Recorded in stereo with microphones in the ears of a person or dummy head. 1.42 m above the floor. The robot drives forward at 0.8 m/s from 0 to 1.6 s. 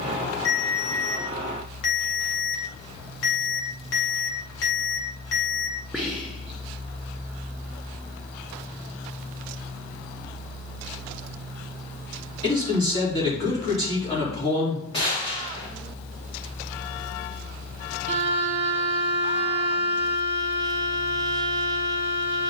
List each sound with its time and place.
0.5 s a ringtone: 75° left (ahead or behind), 2.0 m; by 5.8 s 70° left (ahead or behind), 2.0 m
5.9 s whispering: 5° right (ahead or behind), 0.7 m
12.4 s a man speaking: 30° left (ahead or behind), 3 m
14.9 s a gunshot: 35° left (ahead or behind), 2.5 m
18.1 s a violin: 40° right (ahead or behind), 1.2 m